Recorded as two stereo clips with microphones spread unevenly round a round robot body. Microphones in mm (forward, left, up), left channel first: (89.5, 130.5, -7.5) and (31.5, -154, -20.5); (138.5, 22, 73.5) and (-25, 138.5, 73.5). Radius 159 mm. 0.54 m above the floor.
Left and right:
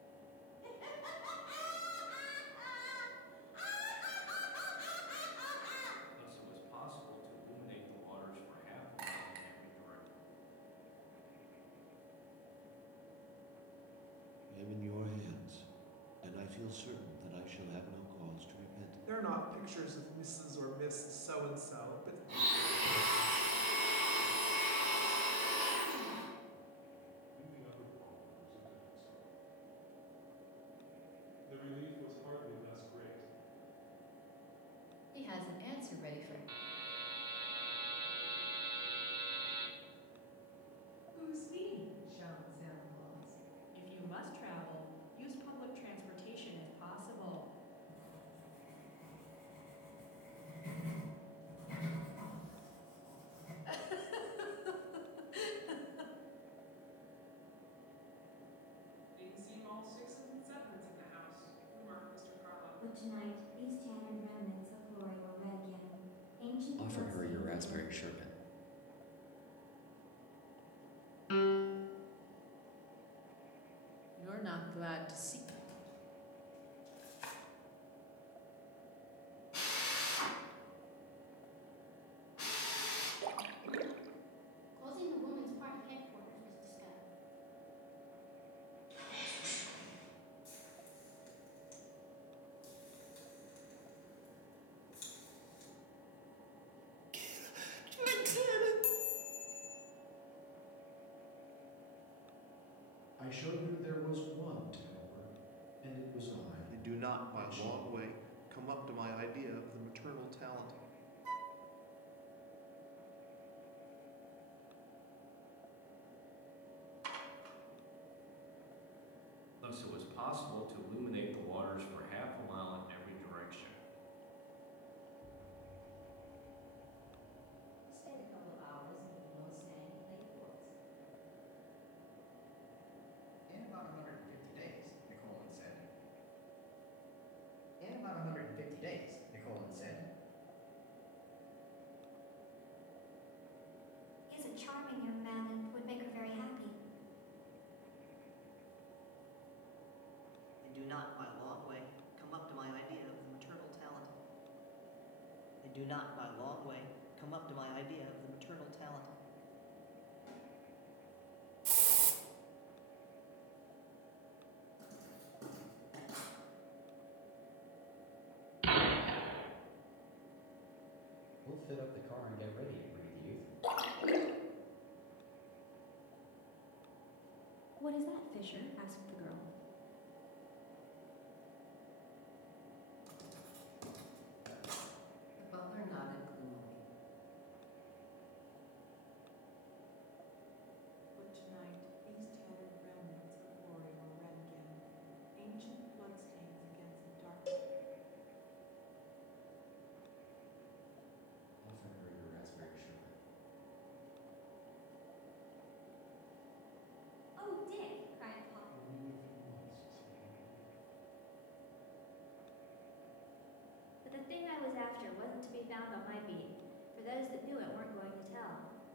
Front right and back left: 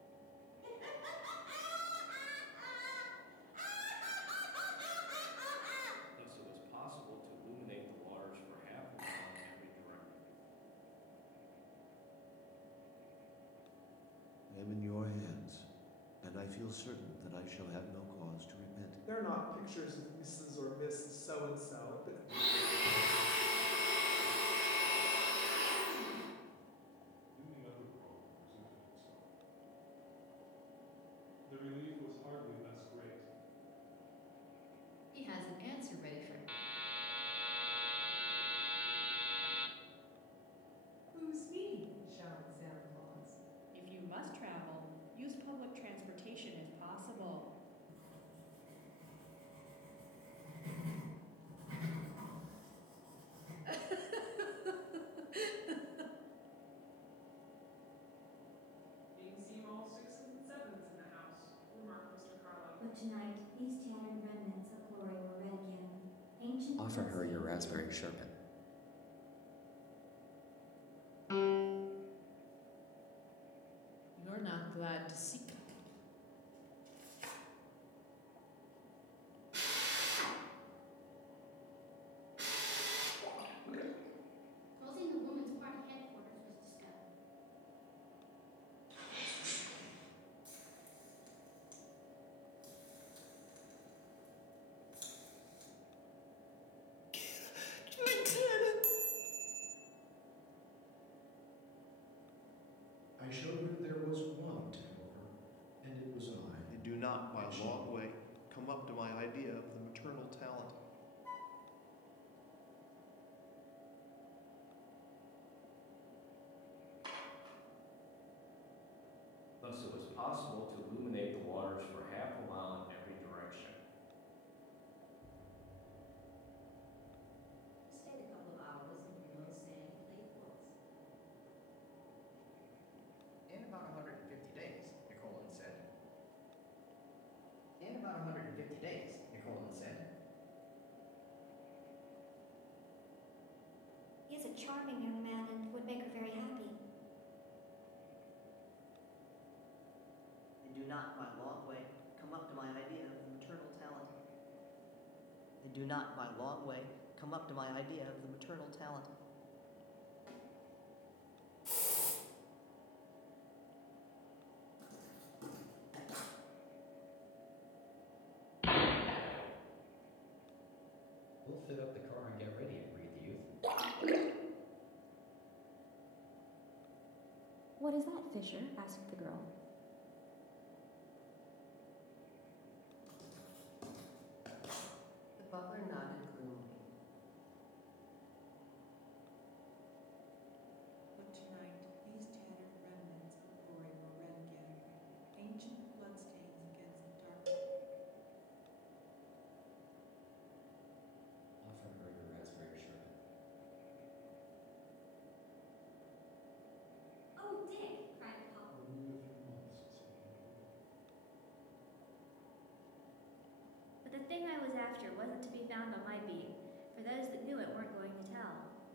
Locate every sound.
0.6 s laughter: 130° left, 4 m; by 6.0 s 60° left, 3.5 m
6.2 s a man speaking: 105° left, 1.8 m
9.0 s a clink: 135° right, 1.8 m
14.5 s a man speaking: 95° right, 0.6 m
19.1 s a woman speaking: 105° right, 1.4 m
22.3 s a blender: 170° right, 3 m
27.4 s a man speaking: 170° left, 1.3 m
31.5 s a man speaking: 165° right, 1.2 m
35.1 s a woman speaking: straight ahead, 2.5 m
36.5 s a buzzer: 145° right, 0.6 m
41.1 s a woman speaking: 70° left, 2.5 m
43.7 s a woman speaking: 110° left, 1.5 m
47.9 s writing: 145° left, 4 m
53.6 s a giggle: 100° left, 1.0 m
59.2 s a woman speaking: 130° right, 3 m
62.8 s a woman speaking: 125° left, 2 m
66.8 s a man speaking: 30° left, 0.9 m
71.3 s a piano: 40° left, 1.0 m
74.2 s a woman speaking: 15° right, 1.2 m
75.5 s a drawer: 95° left, 1.8 m
79.5 s a drill: 115° left, 1.7 m
83.2 s a splash: 105° right, 0.6 m
84.8 s a woman speaking: straight behind, 2.5 m
88.9 s a sneeze: 145° left, 4.5 m
90.5 s frying: 75° left, 4 m
97.1 s a sneeze: 60° right, 0.8 m
98.8 s a chime: 125° left, 1.1 m
103.2 s a man speaking: 115° left, 3 m
106.7 s a man speaking: 60° right, 0.8 m
111.2 s a flute: 115° right, 0.5 m
117.0 s dishes clattering: 145° right, 1.0 m
119.6 s a man speaking: 110° right, 1.6 m
125.2 s an explosion: 140° left, 1.3 m
127.9 s a woman speaking: 145° left, 3.5 m
133.5 s a man speaking: 55° left, 2.5 m
137.8 s a man speaking: 15° left, 2.5 m
144.3 s a woman speaking: 90° left, 1.9 m
150.6 s a man speaking: 115° right, 1.1 m
155.6 s a man speaking: 20° left, 0.9 m
160.3 s a snare drum: 60° left, 3 m
161.7 s a hiss: 125° right, 0.8 m
164.8 s writing: straight behind, 3 m
168.6 s a gunshot: 110° right, 0.9 m
171.4 s a man speaking: straight ahead, 2.0 m
173.6 s a splash: 100° left, 0.9 m
177.8 s a woman speaking: 85° left, 0.8 m
183.1 s writing: 120° right, 1.6 m
185.4 s a woman speaking: 40° left, 3 m
191.2 s a woman speaking: 165° left, 1.2 m
197.5 s a cowbell: 150° left, 1.4 m
201.6 s a man speaking: 85° left, 3.5 m
207.4 s a woman speaking: 170° left, 3 m
208.7 s a man speaking: 90° left, 4 m
214.1 s a woman speaking: 140° left, 1.1 m